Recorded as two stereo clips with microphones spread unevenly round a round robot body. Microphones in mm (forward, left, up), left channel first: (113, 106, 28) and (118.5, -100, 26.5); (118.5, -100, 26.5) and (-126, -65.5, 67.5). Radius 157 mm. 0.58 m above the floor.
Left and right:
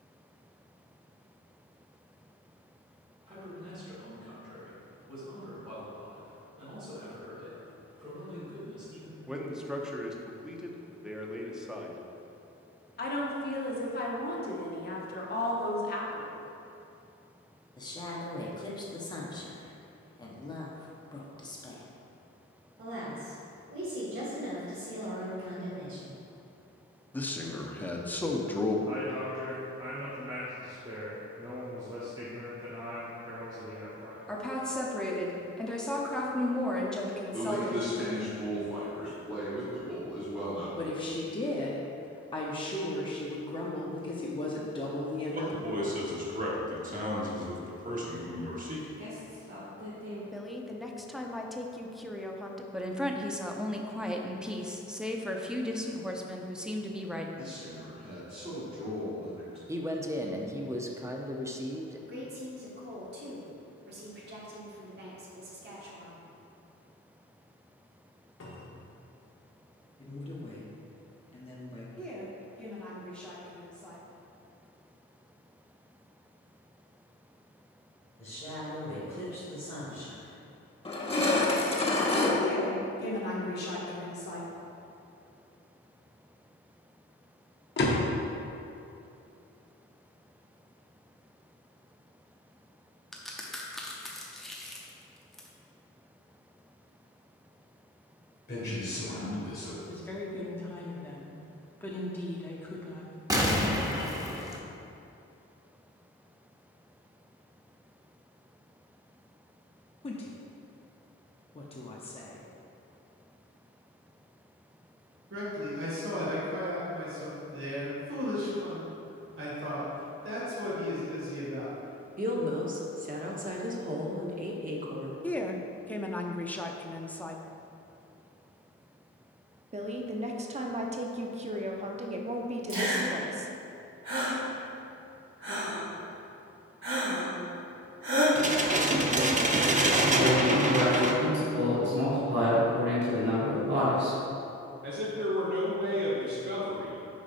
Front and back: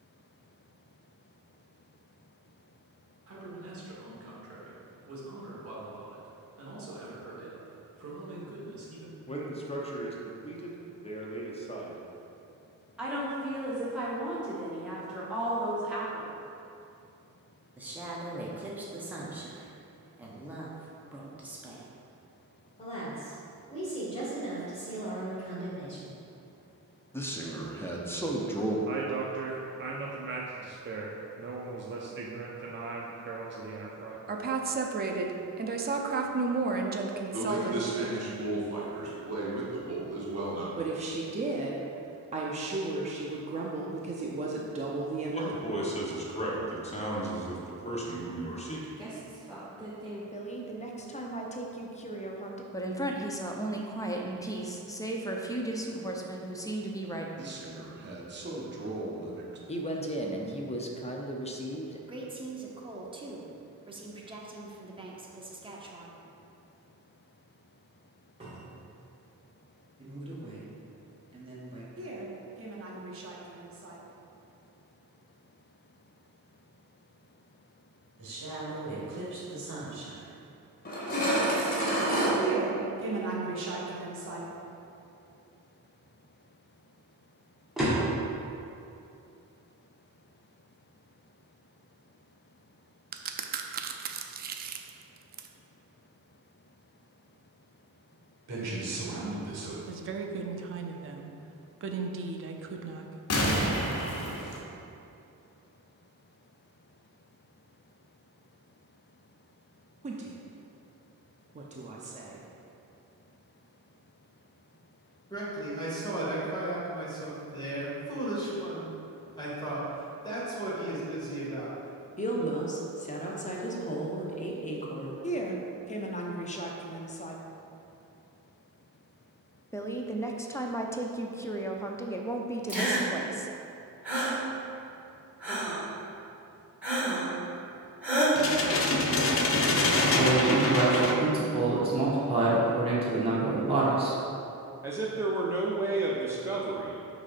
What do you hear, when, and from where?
3.3 s a man speaking: 160° right, 1.9 m
9.3 s a man speaking: 5° right, 0.9 m
13.0 s a woman speaking: 80° left, 1.2 m
17.8 s a woman speaking: 75° left, 1.0 m
22.8 s a woman speaking: 70° right, 1.8 m
27.1 s a man speaking: 25° left, 0.7 m
28.9 s a man speaking: 155° right, 0.7 m
34.3 s a woman speaking: 175° left, 0.7 m
37.3 s a man speaking: 170° right, 1.8 m
40.8 s a woman speaking: 120° left, 0.6 m
45.3 s a man speaking: 55° right, 1.5 m
49.0 s a woman speaking: 115° right, 1.9 m
50.3 s a woman speaking: straight ahead, 0.7 m
52.7 s a woman speaking: 10° right, 0.6 m
57.4 s a man speaking: 150° right, 1.4 m
59.7 s a man speaking: 20° right, 0.7 m
62.1 s a woman speaking: 115° right, 1.3 m
68.4 s a cupboard door: 100° left, 1.4 m
70.0 s a man speaking: 110° left, 1.2 m
72.0 s a woman speaking: 175° left, 1.4 m
78.2 s a woman speaking: 160° left, 2.5 m
80.8 s crushing: 35° left, 1.2 m
82.4 s a woman speaking: 130° left, 1.3 m
87.8 s a door slam: 75° left, 1.0 m
93.1 s a crack: straight behind, 0.5 m
98.5 s a man speaking: 145° left, 1.8 m
99.9 s a woman speaking: 165° left, 0.7 m
103.3 s an explosion: 15° right, 1.0 m
110.0 s a woman speaking: 120° left, 0.6 m
115.3 s a man speaking: 80° right, 2 m
122.2 s a woman speaking: 50° right, 1.2 m
125.2 s a woman speaking: 10° left, 0.7 m
129.7 s a woman speaking: 65° right, 0.7 m
132.7 s a gasp: 100° right, 2 m
138.3 s dishes clattering: 35° right, 0.7 m
140.1 s a man speaking: 115° right, 1.5 m
144.8 s a man speaking: 100° right, 0.8 m